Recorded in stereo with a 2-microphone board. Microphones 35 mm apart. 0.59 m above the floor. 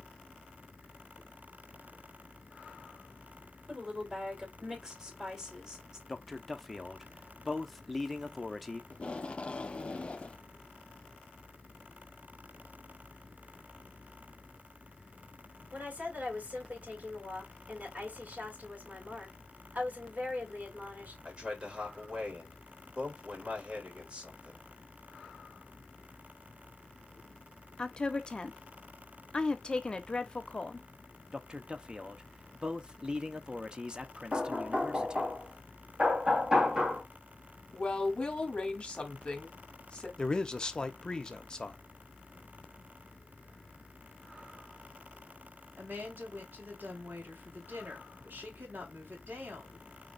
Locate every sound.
3.7 s a woman speaking: 15° right (ahead or behind), 2.5 m
6.1 s a man speaking: centre (ahead or behind), 0.8 m
8.9 s tape being pulled: 30° left (ahead or behind), 0.5 m
15.7 s a woman speaking: 45° right (ahead or behind), 4 m
21.2 s a man speaking: 30° right (ahead or behind), 3 m
27.8 s a woman speaking: 25° left (ahead or behind), 0.7 m
31.3 s a man speaking: 20° right (ahead or behind), 0.7 m
34.3 s knocking: 20° right (ahead or behind), 2 m
37.7 s a woman speaking: 30° left (ahead or behind), 1.5 m
40.2 s a man speaking: 25° left (ahead or behind), 0.7 m
45.8 s a woman speaking: 65° right (ahead or behind), 3.5 m